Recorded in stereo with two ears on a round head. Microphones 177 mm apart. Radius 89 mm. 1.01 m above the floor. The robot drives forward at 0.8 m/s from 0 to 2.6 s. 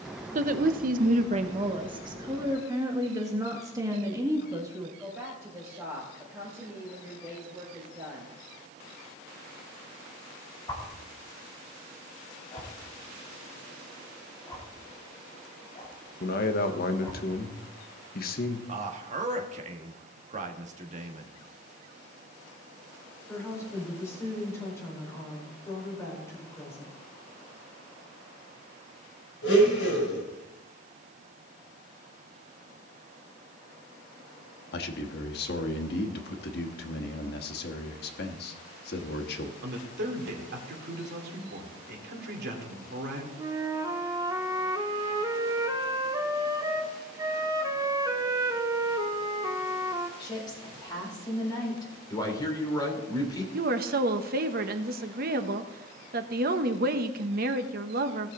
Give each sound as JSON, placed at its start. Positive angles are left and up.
{"t": 0.3, "sound": "a woman speaking", "side_deg": -40, "distance_m": 0.8}
{"t": 5.0, "sound": "a woman speaking", "side_deg": -5, "distance_m": 4.0}
{"t": 10.7, "sound": "a whoosh", "side_deg": 20, "distance_m": 3.0}
{"t": 16.2, "sound": "a man speaking", "side_deg": 45, "distance_m": 1.2}
{"t": 18.7, "sound": "a man speaking", "side_deg": -40, "distance_m": 1.4}
{"t": 23.3, "sound": "a woman speaking", "side_deg": 15, "distance_m": 4.0}
{"t": 29.4, "sound": "a blender", "side_deg": 65, "distance_m": 7.0}
{"t": 34.7, "sound": "a man speaking", "side_deg": 55, "distance_m": 1.4}
{"t": 39.6, "sound": "a man speaking", "side_deg": -60, "distance_m": 2.5}
{"t": 43.4, "sound": "a flute", "side_deg": -20, "distance_m": 1.1}
{"t": 50.2, "sound": "a woman speaking", "side_deg": 20, "distance_m": 6.0}
{"t": 52.1, "sound": "a man speaking", "side_deg": 20, "distance_m": 3.0}
{"t": 53.5, "sound": "a woman speaking", "side_deg": -45, "distance_m": 0.9}